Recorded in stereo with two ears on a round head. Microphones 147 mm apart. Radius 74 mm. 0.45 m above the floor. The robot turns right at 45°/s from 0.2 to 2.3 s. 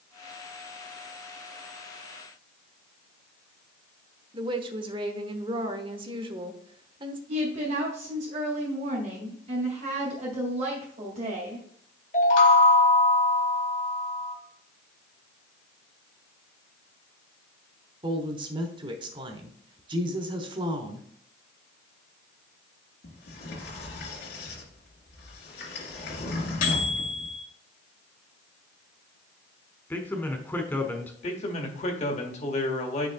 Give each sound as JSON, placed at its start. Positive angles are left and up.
{"t": 4.3, "sound": "a woman speaking", "side_deg": -30, "distance_m": 1.0}
{"t": 7.3, "sound": "a woman speaking", "side_deg": -45, "distance_m": 1.9}
{"t": 12.1, "sound": "a chime", "side_deg": 45, "distance_m": 1.0}
{"t": 18.0, "sound": "a woman speaking", "side_deg": -30, "distance_m": 1.0}
{"t": 23.0, "sound": "a sliding door", "side_deg": 70, "distance_m": 3.0}
{"t": 26.6, "sound": "a microwave", "side_deg": 55, "distance_m": 1.9}
{"t": 29.9, "sound": "a man speaking", "side_deg": 10, "distance_m": 1.2}
{"t": 31.2, "sound": "a man speaking", "side_deg": 45, "distance_m": 1.5}